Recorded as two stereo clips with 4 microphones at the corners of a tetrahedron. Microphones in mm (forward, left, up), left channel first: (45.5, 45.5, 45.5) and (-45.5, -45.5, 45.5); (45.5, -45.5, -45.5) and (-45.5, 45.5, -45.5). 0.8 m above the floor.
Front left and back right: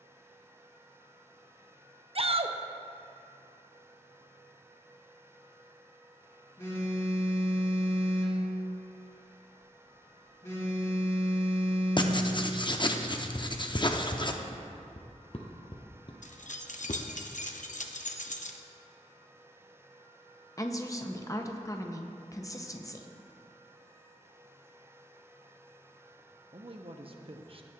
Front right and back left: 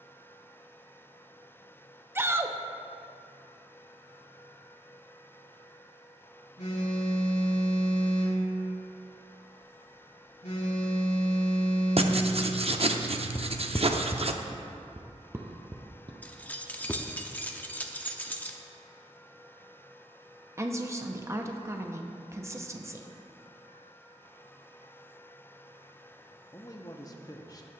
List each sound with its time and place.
2.1 s a shout: 160° right, 0.6 m
6.6 s a phone buzzing: 20° right, 2.0 m
12.0 s writing: 95° left, 0.6 m
13.3 s footsteps: 10° left, 1.2 m; by 16.1 s 85° left, 1.5 m
16.2 s keys jangling: 30° left, 0.7 m
20.6 s a woman speaking: 90° left, 0.7 m
26.5 s a man speaking: 100° right, 0.9 m